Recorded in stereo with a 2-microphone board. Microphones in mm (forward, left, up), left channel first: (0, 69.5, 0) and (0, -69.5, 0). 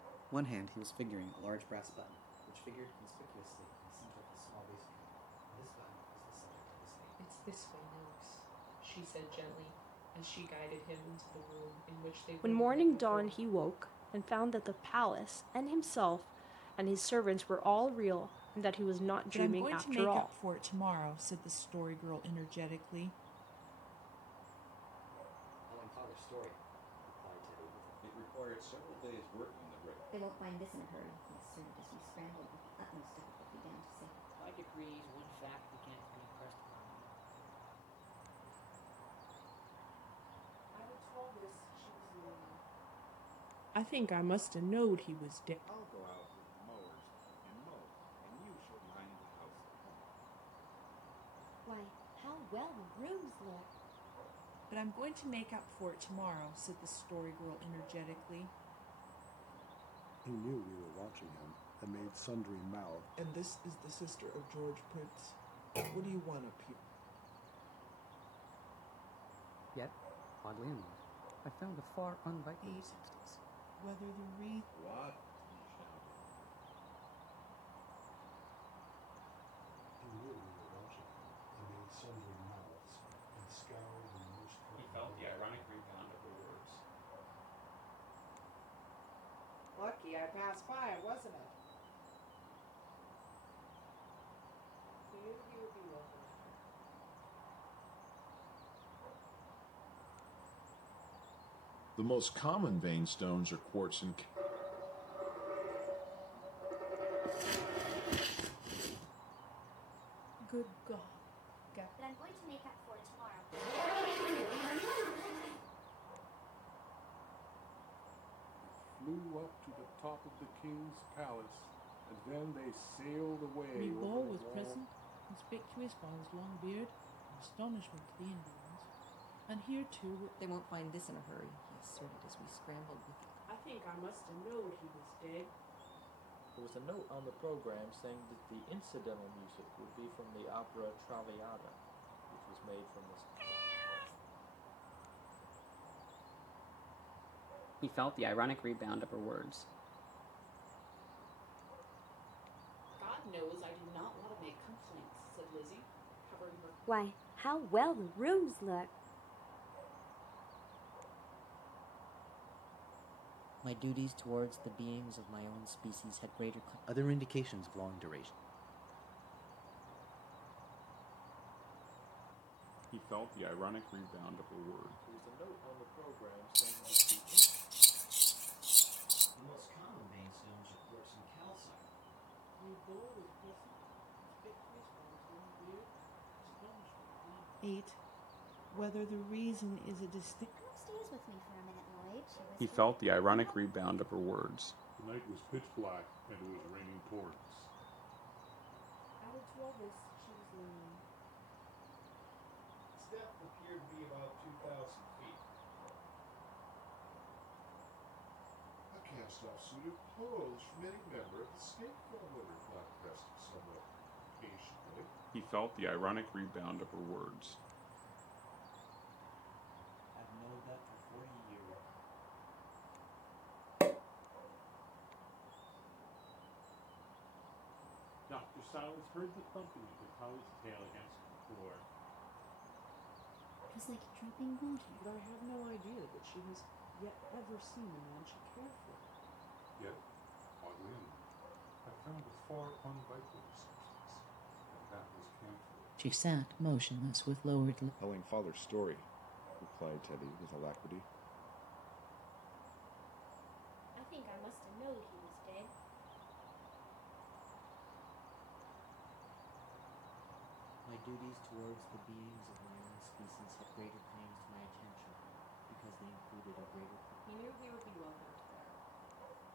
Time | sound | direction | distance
0.3 | a man speaking | 10° left (ahead or behind) | 0.7 m
7.2 | a woman speaking | 80° right | 2.5 m
12.4 | a woman speaking | centre (ahead or behind) | 0.7 m
19.3 | a woman speaking | 60° right (ahead or behind) | 0.7 m
25.7 | a man speaking | 70° right (ahead or behind) | 5 m
28.0 | a man speaking | 50° left (ahead or behind) | 3 m
30.1 | a woman speaking | 70° right (ahead or behind) | 2.0 m
34.4 | a man speaking | 45° left (ahead or behind) | 3 m
40.7 | a woman speaking | 30° right (ahead or behind) | 6.5 m
43.8 | a woman speaking | 75° right (ahead or behind) | 0.7 m
45.6 | a man speaking | 60° left (ahead or behind) | 2.0 m
51.7 | a woman speaking | 50° right (ahead or behind) | 1.6 m
54.7 | a woman speaking | 75° right (ahead or behind) | 1.2 m
60.2 | a man speaking | 20° left (ahead or behind) | 0.6 m
63.2 | a woman speaking | 65° right (ahead or behind) | 1.2 m
65.8 | a clunk | 15° left (ahead or behind) | 1.1 m
69.8 | a man speaking | 25° left (ahead or behind) | 0.5 m
72.6 | a woman speaking | 65° right (ahead or behind) | 1.6 m
74.7 | a man speaking | 60° left (ahead or behind) | 1.7 m
80.0 | a man speaking | 65° right (ahead or behind) | 8 m
84.8 | a man speaking | 75° right (ahead or behind) | 8 m
89.8 | a woman speaking | 60° left (ahead or behind) | 3 m
95.1 | a woman speaking | 80° left | 3.5 m
102.0 | a man speaking | 35° left (ahead or behind) | 1.0 m
104.4 | a dropped coin | 30° right (ahead or behind) | 2 m
107.2 | scissors | 70° right (ahead or behind) | 2 m
110.4 | a woman speaking | 80° left | 2.5 m
112.0 | a woman speaking | 5° right (ahead or behind) | 4.5 m
113.5 | a zipper | 5° left (ahead or behind) | 5 m
118.6 | a man speaking | 10° right (ahead or behind) | 1.7 m
123.8 | a woman speaking | 65° right (ahead or behind) | 1.3 m
130.4 | a woman speaking | 40° left (ahead or behind) | 1.0 m
133.5 | a woman speaking | 15° left (ahead or behind) | 3.5 m
136.6 | a man speaking | 40° right (ahead or behind) | 1.3 m
143.4 | a cat meowing | 15° right (ahead or behind) | 0.6 m
147.8 | a man speaking | 20° left (ahead or behind) | 0.7 m
153.0 | a woman speaking | 55° right (ahead or behind) | 4 m
156.9 | a woman speaking | 15° left (ahead or behind) | 0.7 m
163.6 | a man speaking | 40° right (ahead or behind) | 0.6 m
166.9 | a man speaking | 5° left (ahead or behind) | 0.6 m
172.9 | a man speaking | 35° right (ahead or behind) | 0.8 m
175.1 | a man speaking | 45° left (ahead or behind) | 2 m
176.6 | scissors | centre (ahead or behind) | 0.6 m
179.4 | a man speaking | 85° right | 6 m
182.6 | a woman speaking | 55° right (ahead or behind) | 9 m
187.6 | a woman speaking | 55° left (ahead or behind) | 1.0 m
190.6 | a woman speaking | 25° left (ahead or behind) | 1.8 m
192.6 | a man speaking | 25° right (ahead or behind) | 0.5 m
195.0 | a man speaking | 35° right (ahead or behind) | 1.2 m
199.2 | a woman speaking | 85° left | 2 m
202.9 | a man speaking | 70° right (ahead or behind) | 7 m
208.9 | a man speaking | 80° right | 7 m
215.3 | a man speaking | 5° right (ahead or behind) | 1.2 m
220.2 | a man speaking | 85° right | 3.5 m
223.8 | a pop | 20° right (ahead or behind) | 0.7 m
228.3 | a man speaking | 20° left (ahead or behind) | 2 m
233.7 | a woman speaking | 60° left (ahead or behind) | 2.5 m
235.0 | a woman speaking | 65° left (ahead or behind) | 1.4 m
239.8 | a man speaking | 20° right (ahead or behind) | 4 m
246.0 | a woman speaking | 70° right (ahead or behind) | 0.8 m
248.0 | a man speaking | 65° left (ahead or behind) | 0.7 m
254.0 | a woman speaking | 65° right (ahead or behind) | 3 m
260.9 | a man speaking | 45° left (ahead or behind) | 1.5 m
267.3 | a woman speaking | 35° left (ahead or behind) | 5.5 m